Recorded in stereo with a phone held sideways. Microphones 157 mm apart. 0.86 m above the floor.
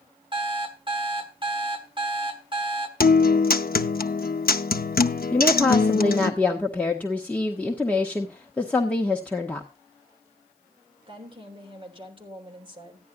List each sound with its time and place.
0.3 s an alarm clock: 35° right (ahead or behind), 1.5 m
3.0 s a guitar: 70° left (ahead or behind), 0.7 m
5.3 s a woman speaking: 10° left (ahead or behind), 1.2 m
11.1 s a woman speaking: 30° right (ahead or behind), 3.5 m